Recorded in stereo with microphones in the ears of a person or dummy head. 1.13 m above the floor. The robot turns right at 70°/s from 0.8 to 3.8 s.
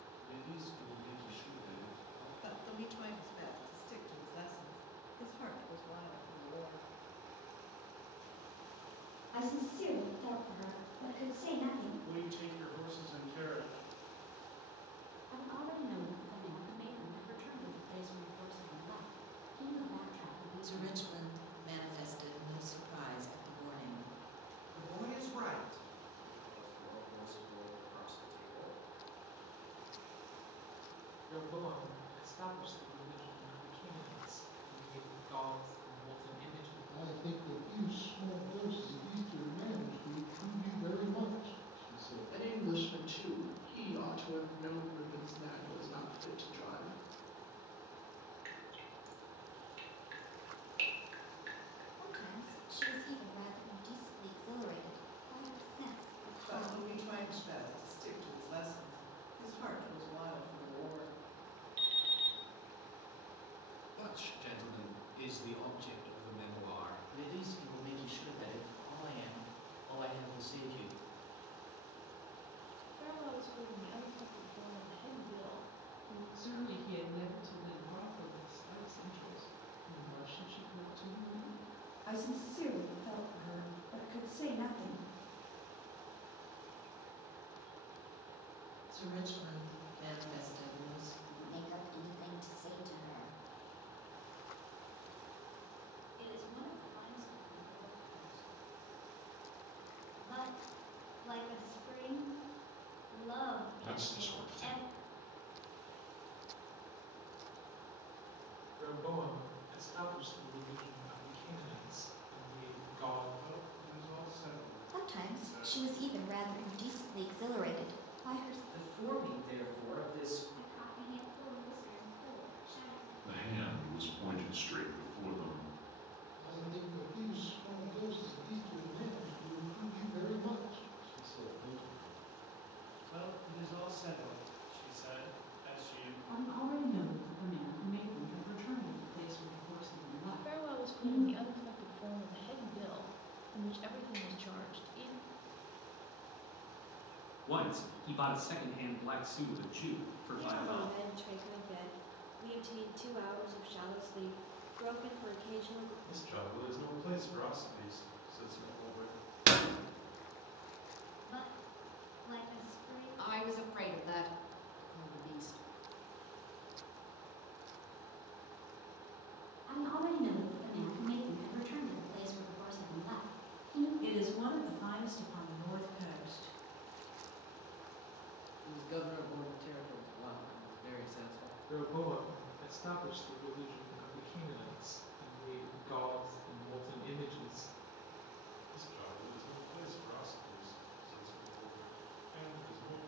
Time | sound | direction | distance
0.2 | a man speaking | 45° left | 1.2 m
2.4 | a woman speaking | 45° left | 0.5 m
9.3 | a woman speaking | 80° left | 0.9 m
12.0 | a man speaking | 65° right (ahead or behind) | 0.9 m
15.3 | a woman speaking | 55° right (ahead or behind) | 0.6 m
20.6 | a woman speaking | 65° right (ahead or behind) | 0.8 m
24.8 | a man speaking | 65° right (ahead or behind) | 1.2 m
31.3 | a woman speaking | 10° right (ahead or behind) | 0.6 m
36.9 | a man speaking | 25° left (ahead or behind) | 0.8 m
42.3 | a woman speaking | 30° left (ahead or behind) | 1.5 m
48.5 | dripping | 70° right (ahead or behind) | 0.7 m
52.0 | a woman speaking | 15° left (ahead or behind) | 0.6 m
56.5 | a woman speaking | 60° right (ahead or behind) | 0.9 m
61.8 | an alarm clock | 70° right (ahead or behind) | 0.6 m
64.0 | a man speaking | 75° left (ahead or behind) | 0.8 m
67.1 | a man speaking | 65° left (ahead or behind) | 1.4 m
72.8 | a woman speaking | 25° right (ahead or behind) | 0.8 m
76.3 | a woman speaking | 75° left (ahead or behind) | 2.0 m
82.1 | a woman speaking | 15° left (ahead or behind) | 0.9 m
88.9 | a woman speaking | 65° right (ahead or behind) | 1.4 m
91.2 | a woman speaking | 75° left (ahead or behind) | 1.1 m
96.2 | a woman speaking | 50° right (ahead or behind) | 0.8 m
100.2 | a woman speaking | 10° right (ahead or behind) | 0.8 m
103.8 | a man speaking | 10° right (ahead or behind) | 0.7 m
108.8 | a woman speaking | 35° right (ahead or behind) | 1.2 m
113.4 | a man speaking | 75° right (ahead or behind) | 0.8 m
114.9 | a woman speaking | 30° right (ahead or behind) | 0.5 m
118.7 | a man speaking | 65° right (ahead or behind) | 1.0 m
120.5 | a woman speaking | 50° left (ahead or behind) | 1.6 m
123.2 | a man speaking | 65° right (ahead or behind) | 0.8 m
126.4 | a man speaking | 60° right (ahead or behind) | 1.5 m
133.1 | a man speaking | 80° right | 1.3 m
136.3 | a woman speaking | 55° left (ahead or behind) | 1.5 m
140.3 | a woman speaking | 15° left (ahead or behind) | 0.5 m
144.1 | a finger snap | 40° left (ahead or behind) | 1.1 m
147.5 | a man speaking | 50° left (ahead or behind) | 0.6 m
150.4 | a woman speaking | 40° right (ahead or behind) | 0.5 m
156.1 | a man speaking | 65° left (ahead or behind) | 1.9 m
159.5 | a door slam | 35° right (ahead or behind) | 0.5 m
161.2 | a woman speaking | 60° left (ahead or behind) | 0.7 m
163.2 | a woman speaking | 45° left (ahead or behind) | 0.6 m
169.7 | a woman speaking | 75° right (ahead or behind) | 1.6 m
174.0 | a woman speaking | 70° left (ahead or behind) | 1.8 m
178.7 | a man speaking | 30° left (ahead or behind) | 0.6 m
181.7 | a woman speaking | 30° left (ahead or behind) | 0.7 m
188.7 | a man speaking | 70° right (ahead or behind) | 1.6 m